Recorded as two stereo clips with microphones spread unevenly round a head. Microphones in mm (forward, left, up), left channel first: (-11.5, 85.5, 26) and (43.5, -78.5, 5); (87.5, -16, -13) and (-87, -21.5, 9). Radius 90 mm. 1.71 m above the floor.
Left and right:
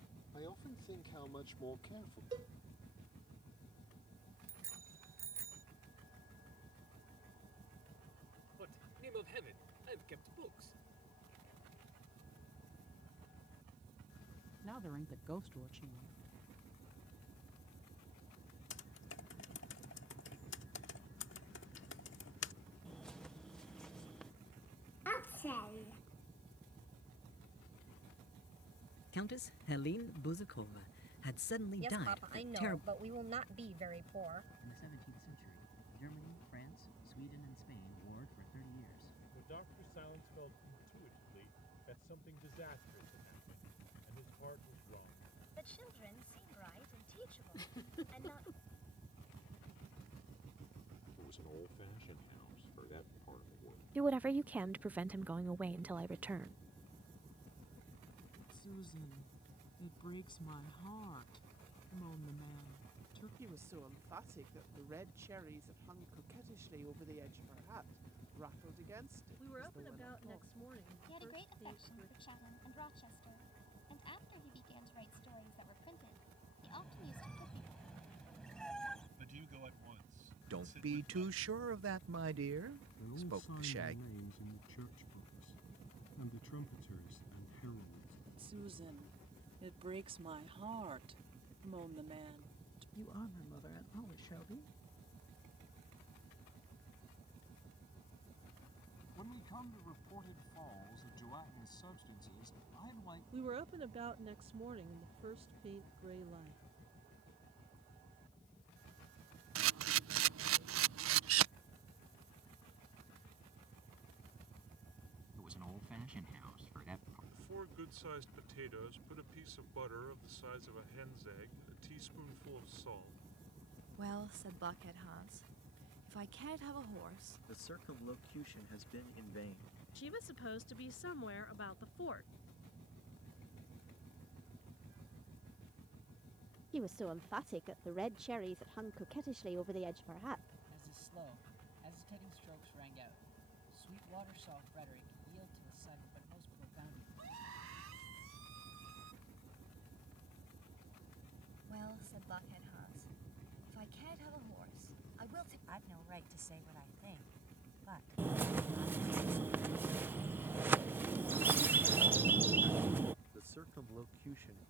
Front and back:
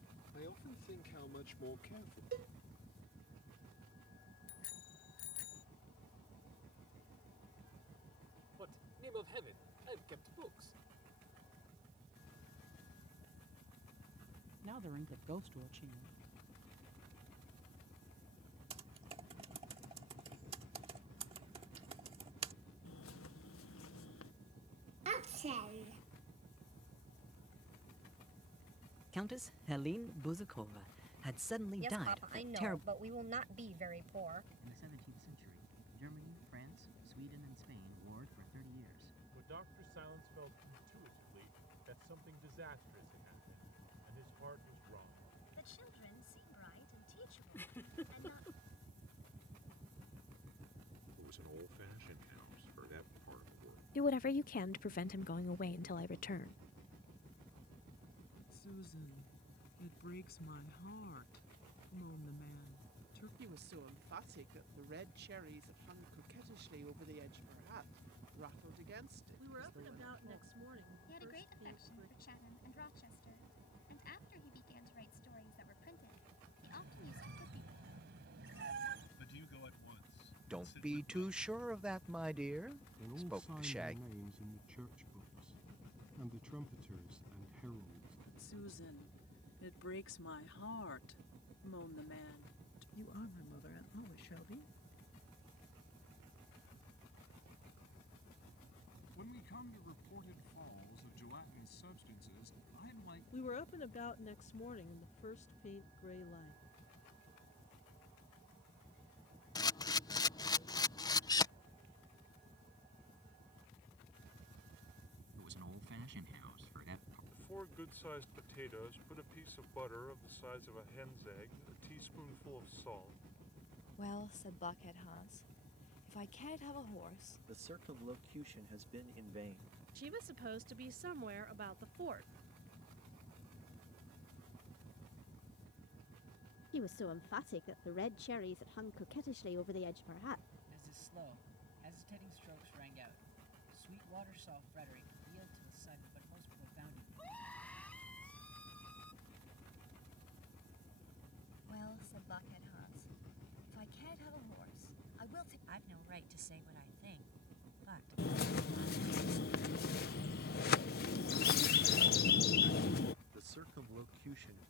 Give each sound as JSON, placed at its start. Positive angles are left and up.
{"t": 0.3, "sound": "a man speaking", "azimuth_deg": 45}
{"t": 2.3, "sound": "a cowbell", "azimuth_deg": -140}
{"t": 4.5, "sound": "a bicycle bell", "azimuth_deg": 5}
{"t": 8.6, "sound": "a man speaking", "azimuth_deg": -115}
{"t": 14.6, "sound": "a woman speaking", "azimuth_deg": -165}
{"t": 18.7, "sound": "typing on a keyboard", "azimuth_deg": 125}
{"t": 22.9, "sound": "a bird", "azimuth_deg": 25}
{"t": 25.1, "sound": "a child speaking", "azimuth_deg": 175}
{"t": 29.1, "sound": "a man speaking", "azimuth_deg": 95}
{"t": 31.8, "sound": "a woman speaking", "azimuth_deg": -130}
{"t": 34.6, "sound": "a man speaking", "azimuth_deg": 150}
{"t": 39.3, "sound": "a man speaking", "azimuth_deg": 155}
{"t": 45.6, "sound": "a woman speaking", "azimuth_deg": 25}
{"t": 47.5, "sound": "a giggle", "azimuth_deg": 80}
{"t": 51.2, "sound": "a man speaking", "azimuth_deg": 170}
{"t": 54.0, "sound": "a woman speaking", "azimuth_deg": 15}
{"t": 58.4, "sound": "a woman speaking", "azimuth_deg": 45}
{"t": 63.4, "sound": "a woman speaking", "azimuth_deg": -150}
{"t": 69.4, "sound": "a woman speaking", "azimuth_deg": -170}
{"t": 71.1, "sound": "a woman speaking", "azimuth_deg": 45}
{"t": 76.6, "sound": "a squeak", "azimuth_deg": -170}
{"t": 79.2, "sound": "a man speaking", "azimuth_deg": -25}
{"t": 80.5, "sound": "a man speaking", "azimuth_deg": -95}
{"t": 83.0, "sound": "a man speaking", "azimuth_deg": 100}
{"t": 88.3, "sound": "a woman speaking", "azimuth_deg": -10}
{"t": 93.0, "sound": "a man speaking", "azimuth_deg": 40}
{"t": 99.2, "sound": "a man speaking", "azimuth_deg": 40}
{"t": 103.3, "sound": "a woman speaking", "azimuth_deg": -25}
{"t": 109.5, "sound": "a camera shutter", "azimuth_deg": -70}
{"t": 115.4, "sound": "a man speaking", "azimuth_deg": -155}
{"t": 117.3, "sound": "a man speaking", "azimuth_deg": -80}
{"t": 124.0, "sound": "a woman speaking", "azimuth_deg": -50}
{"t": 127.5, "sound": "a man speaking", "azimuth_deg": 125}
{"t": 129.9, "sound": "a woman speaking", "azimuth_deg": 135}
{"t": 136.7, "sound": "a woman speaking", "azimuth_deg": 20}
{"t": 140.7, "sound": "a man speaking", "azimuth_deg": -135}
{"t": 147.2, "sound": "a scream", "azimuth_deg": -80}
{"t": 151.7, "sound": "a woman speaking", "azimuth_deg": -35}
{"t": 155.7, "sound": "a woman speaking", "azimuth_deg": -150}
{"t": 158.2, "sound": "a bird", "azimuth_deg": 10}
{"t": 163.3, "sound": "a man speaking", "azimuth_deg": -150}